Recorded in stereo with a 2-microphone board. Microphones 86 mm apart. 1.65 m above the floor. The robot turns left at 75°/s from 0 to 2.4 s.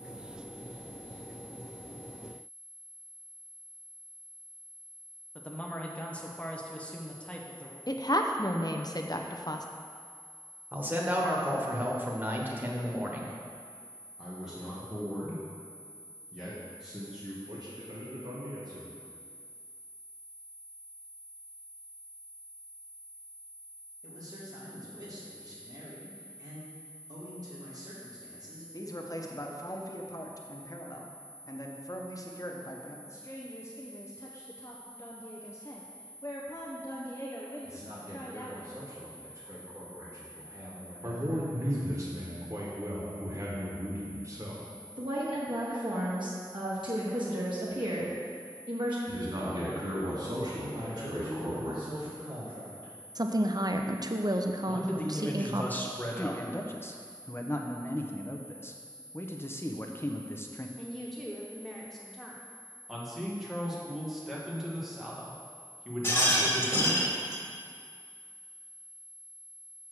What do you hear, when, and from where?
5.3 s a man speaking: 15° left (ahead or behind), 1.0 m
7.9 s a woman speaking: 50° left (ahead or behind), 0.6 m
10.7 s a man speaking: 25° right (ahead or behind), 1.1 m
14.2 s a man speaking: centre (ahead or behind), 1.3 m
17.4 s a man speaking: 50° right (ahead or behind), 1.3 m
24.0 s a man speaking: 50° right (ahead or behind), 2.5 m
28.7 s a man speaking: 45° left (ahead or behind), 0.8 m
33.1 s a woman speaking: 35° left (ahead or behind), 0.7 m
37.6 s a man speaking: 35° right (ahead or behind), 2 m
41.0 s a man speaking: 40° right (ahead or behind), 1.3 m
45.0 s a woman speaking: 65° right (ahead or behind), 1.2 m
49.1 s a man speaking: 60° right (ahead or behind), 2.5 m
50.7 s a man speaking: 75° right (ahead or behind), 1.8 m
53.1 s a woman speaking: 50° right (ahead or behind), 0.5 m
54.7 s a man speaking: 20° left (ahead or behind), 1.1 m
56.0 s a man speaking: 30° left (ahead or behind), 0.6 m
60.8 s a woman speaking: centre (ahead or behind), 0.9 m
62.9 s a man speaking: 5° right (ahead or behind), 1.7 m
66.0 s a rattle: 30° left (ahead or behind), 1.7 m